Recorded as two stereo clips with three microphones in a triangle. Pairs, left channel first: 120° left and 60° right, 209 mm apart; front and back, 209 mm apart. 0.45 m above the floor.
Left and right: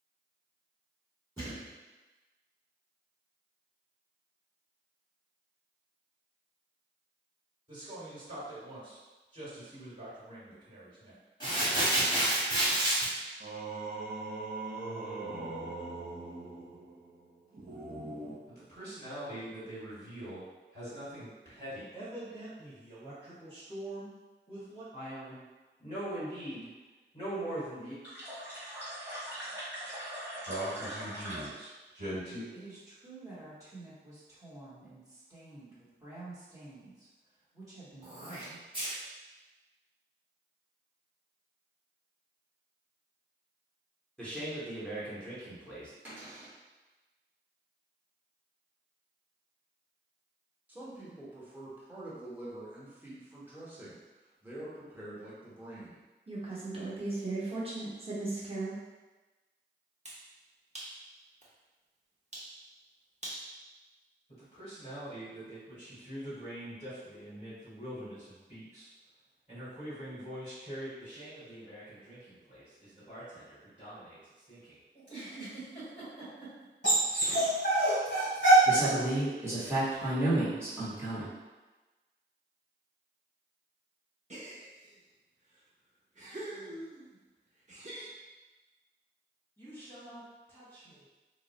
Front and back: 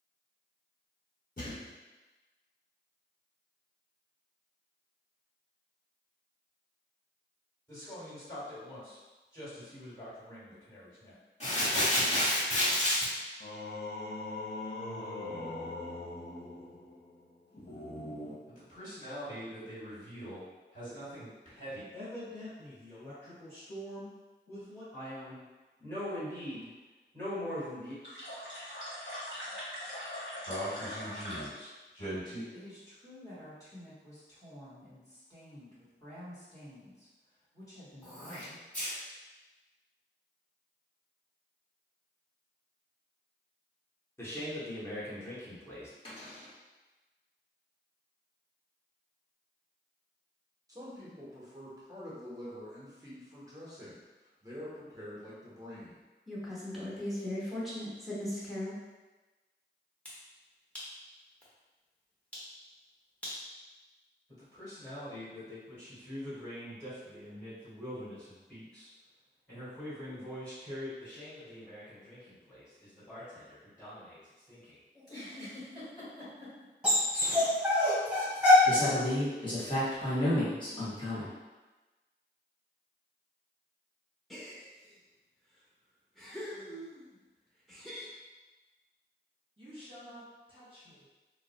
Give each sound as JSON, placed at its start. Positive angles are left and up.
{"t": 1.4, "sound": "a thud", "azimuth_deg": 40, "distance_m": 1.9}
{"t": 7.7, "sound": "a man speaking", "azimuth_deg": -60, "distance_m": 1.7}
{"t": 11.4, "sound": "crumpling", "azimuth_deg": 55, "distance_m": 1.0}
{"t": 13.4, "sound": "singing", "azimuth_deg": -25, "distance_m": 0.5}
{"t": 18.5, "sound": "a man speaking", "azimuth_deg": -50, "distance_m": 1.4}
{"t": 21.9, "sound": "a man speaking", "azimuth_deg": 70, "distance_m": 1.6}
{"t": 24.9, "sound": "a man speaking", "azimuth_deg": 75, "distance_m": 1.5}
{"t": 28.0, "sound": "a running tap", "azimuth_deg": 20, "distance_m": 1.3}
{"t": 30.5, "sound": "a man speaking", "azimuth_deg": -60, "distance_m": 1.5}
{"t": 32.5, "sound": "a woman speaking", "azimuth_deg": -30, "distance_m": 1.0}
{"t": 38.0, "sound": "throat clearing", "azimuth_deg": -75, "distance_m": 1.2}
{"t": 44.2, "sound": "a man speaking", "azimuth_deg": 50, "distance_m": 0.7}
{"t": 46.0, "sound": "a cupboard door", "azimuth_deg": 10, "distance_m": 1.0}
{"t": 50.7, "sound": "a man speaking", "azimuth_deg": -130, "distance_m": 0.8}
{"t": 56.3, "sound": "a woman speaking", "azimuth_deg": -90, "distance_m": 0.8}
{"t": 60.0, "sound": "a finger snap", "azimuth_deg": -80, "distance_m": 0.7}
{"t": 64.3, "sound": "a man speaking", "azimuth_deg": 70, "distance_m": 1.7}
{"t": 65.7, "sound": "a man speaking", "azimuth_deg": 80, "distance_m": 2.0}
{"t": 71.0, "sound": "a man speaking", "azimuth_deg": 75, "distance_m": 2.0}
{"t": 75.0, "sound": "a giggle", "azimuth_deg": 65, "distance_m": 1.9}
{"t": 76.8, "sound": "a dog barking", "azimuth_deg": 95, "distance_m": 1.1}
{"t": 78.7, "sound": "a man speaking", "azimuth_deg": -5, "distance_m": 1.0}
{"t": 84.3, "sound": "a gasp", "azimuth_deg": -90, "distance_m": 0.6}
{"t": 89.6, "sound": "a woman speaking", "azimuth_deg": -175, "distance_m": 1.1}